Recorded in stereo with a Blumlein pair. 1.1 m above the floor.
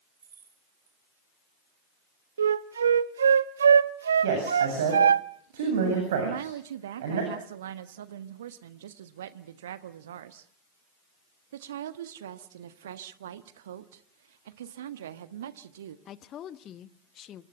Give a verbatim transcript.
Yes, I said two million francs. A mile or two back, and I passed a line of southern horsemen just as wet and bedraggled as ours. The child was dressed in a fresh white coat, and Cassandra had much ado. I told you she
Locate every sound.
0.2 s keys jangling: 70° right, 7.5 m
2.4 s a flute: 70° right, 0.9 m
4.2 s a man speaking: 60° right, 8 m
6.2 s a woman speaking: 60° right, 1.2 m
11.5 s a woman speaking: 60° right, 1.4 m
16.1 s a woman speaking: 30° left, 1.1 m